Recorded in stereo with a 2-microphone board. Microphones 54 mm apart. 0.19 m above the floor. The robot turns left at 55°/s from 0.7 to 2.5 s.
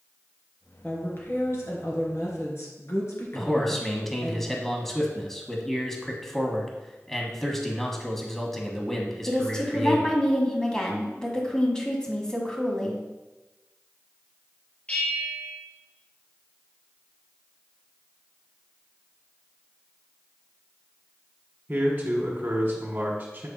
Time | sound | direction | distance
0.8 | a woman speaking | 155° left | 2.5 m
3.3 | a man speaking | 5° left (ahead or behind) | 1.2 m
9.3 | a woman speaking | 15° left (ahead or behind) | 1.6 m
14.9 | a bell | 25° left (ahead or behind) | 1.9 m
21.7 | a man speaking | 30° right (ahead or behind) | 1.2 m